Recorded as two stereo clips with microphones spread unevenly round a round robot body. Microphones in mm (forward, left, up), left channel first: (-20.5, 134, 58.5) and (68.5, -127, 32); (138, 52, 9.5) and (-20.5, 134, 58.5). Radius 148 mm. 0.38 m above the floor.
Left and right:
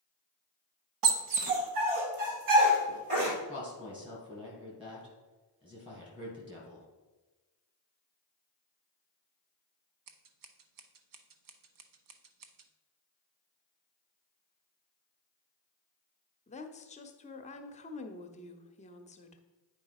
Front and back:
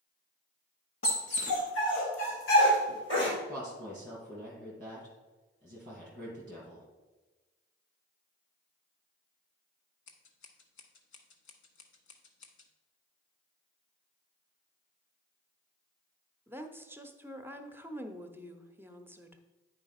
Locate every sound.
1.0 s a dog barking: 85° right, 0.9 m; by 3.4 s 45° right, 3 m
3.5 s a woman speaking: 145° right, 3 m
10.1 s scissors: 55° right, 0.8 m
16.5 s a woman speaking: 55° left, 0.9 m